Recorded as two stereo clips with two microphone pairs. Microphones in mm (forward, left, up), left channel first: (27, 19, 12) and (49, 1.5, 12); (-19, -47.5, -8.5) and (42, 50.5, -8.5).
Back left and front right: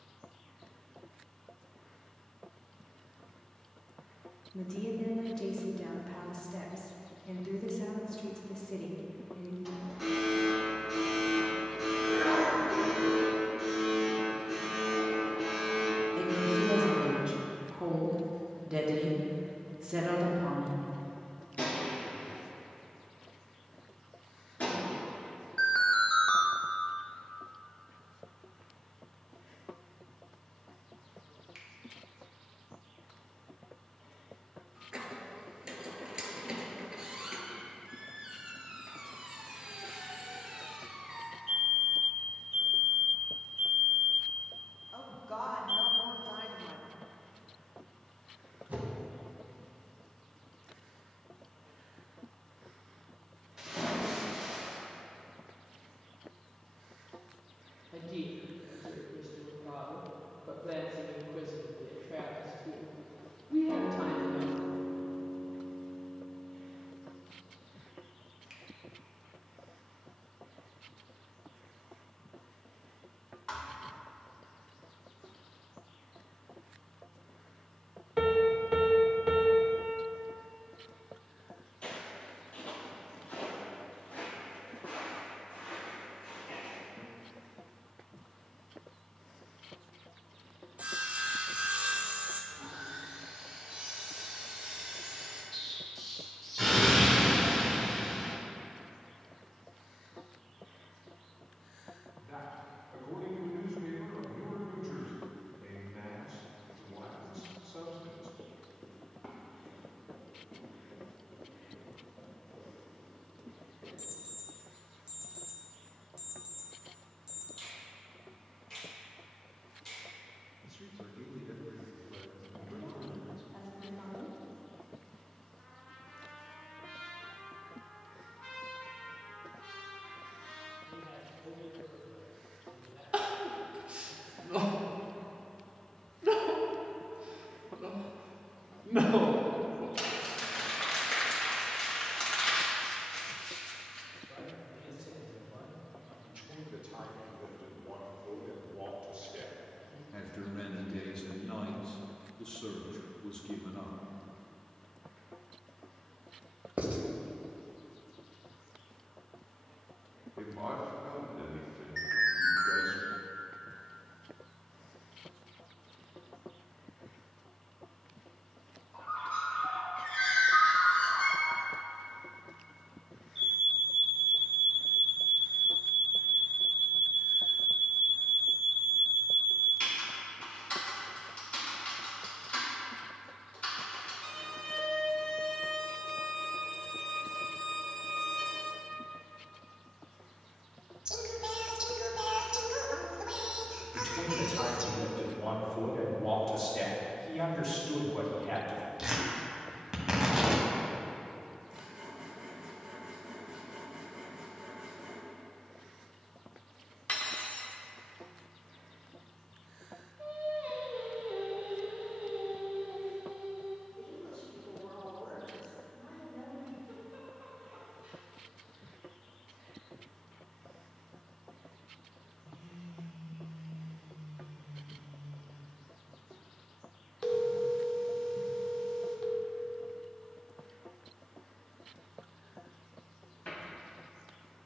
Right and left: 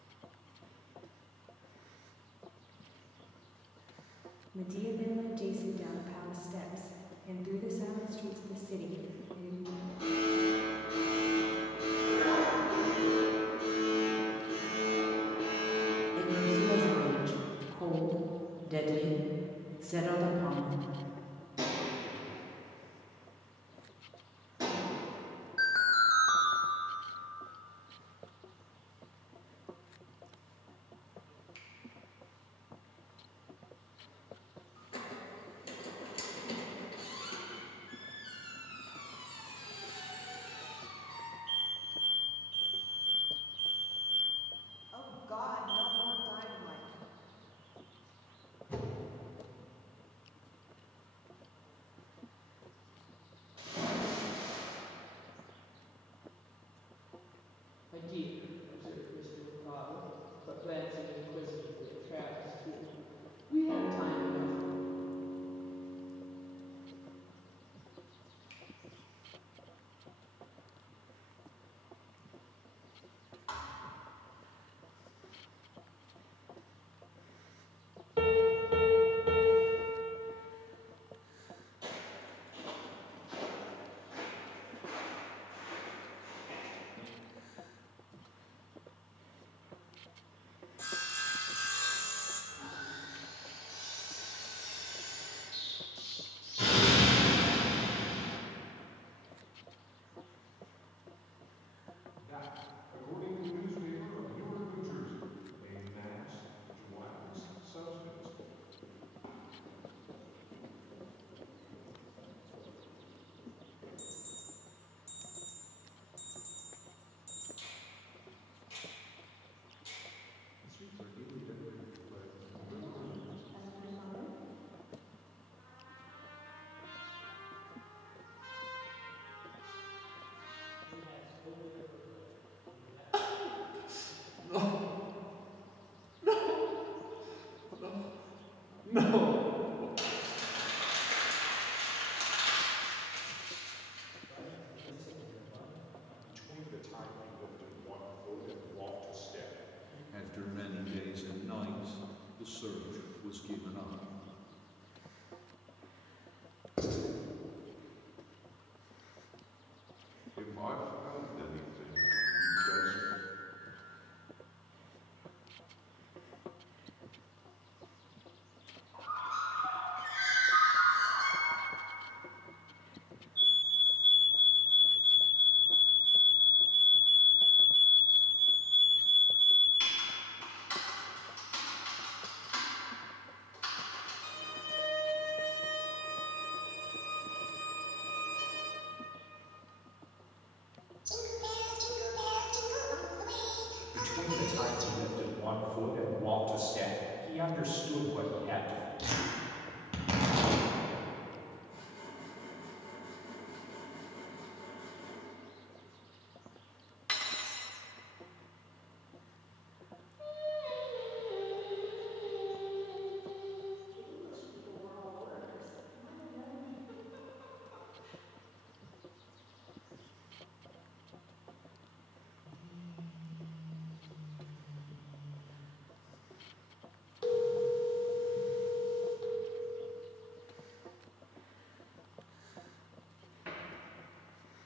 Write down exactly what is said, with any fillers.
Medea then led Jason down the palace steps and through the silent streets of the city. It was a age, cold, deadly, settled upon. God, no more dynamite. I deeply consider Mister Ricardo, but fancy inquisitively at Travis Field. We have time enough. According to the newspaper of Newark, New Jersey, a mass gelatinous substance. The streets are gaily decorated with red and green balloons. That's a good sign. He has fully recovered from that. No. No. No. No. Right? You're just taking their money. Between the time he lifted one foot and walked a step. After many days and nights, the search was given up. He might have found anything. You guys. Between the time he lifted one foot and walked a step, he understood what he had to. The English people were all words, and I had never known.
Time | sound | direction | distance
4.5 | a woman speaking | 120° left | 0.8 m
9.7 | an alarm | 120° right | 0.9 m
16.2 | a woman speaking | 20° right | 0.9 m
21.6 | a gunshot | 115° left | 1.8 m
25.6 | an alarm | 175° right | 0.6 m
31.6 | a finger snap | 95° right | 0.9 m
34.8 | a squeak | 95° right | 0.9 m
41.5 | a fire alarm | 160° left | 1.6 m
44.9 | a woman speaking | 160° right | 0.7 m
48.7 | a whoosh | 45° right | 1.2 m
53.6 | a splash | 30° left | 1.8 m
57.9 | a woman speaking | 115° right | 0.7 m
63.7 | a guitar | 40° right | 1.3 m
68.5 | a finger snap | 105° right | 0.9 m
73.5 | a thud | 155° right | 0.8 m
78.2 | a piano | 35° left | 0.8 m
81.8 | footsteps | 100° left | 0.9 m
87.0 | a guitar | 10° left | 0.8 m
90.8 | sawing | 55° right | 0.5 m
92.5 | sawing | 75° right | 2.0 m
95.5 | an explosion | 140° right | 0.8 m
102.2 | a man speaking | 125° right | 1.9 m
108.4 | running footsteps | 110° right | 0.8 m
114.0 | an alarm clock | 95° right | 1.0 m
117.6 | a finger snap | 155° right | 1.6 m
120.7 | a man speaking | 100° right | 0.9 m
122.6 | a woman speaking | 20° left | 1.4 m
125.6 | a trumpet | 175° left | 2.0 m
130.8 | a man speaking | 20° left | 1.8 m
133.1 | crying | 5° right | 0.6 m
140.0 | crumpling | 85° left | 1.6 m
144.1 | a man speaking | 110° right | 2.0 m
146.2 | a man speaking | 40° right | 1.2 m
150.1 | a man speaking | 140° left | 0.7 m
156.8 | writing | 40° right | 0.6 m
160.4 | a man speaking | 40° right | 0.8 m
162.0 | an alarm | 115° right | 1.2 m
168.9 | a bird | 175° left | 1.1 m
173.3 | a fire alarm | 95° right | 1.6 m
179.8 | typing on a keyboard | 165° left | 1.9 m
184.2 | a violin | 165° right | 0.5 m
191.1 | singing | 15° left | 0.6 m
193.9 | a man speaking | 90° left | 1.2 m
199.0 | tearing paper | 30° left | 1.1 m
201.7 | sawing | 90° right | 1.3 m
207.1 | cutlery clinking | 160° left | 0.6 m
210.2 | singing | 55° right | 0.9 m
213.9 | a woman speaking | 100° left | 2.0 m
216.6 | a giggle | 45° right | 2.0 m
222.4 | a phone buzzing | 60° left | 1.5 m
227.2 | a phone ringing | 160° right | 0.7 m
233.4 | a cupboard door | 130° left | 1.5 m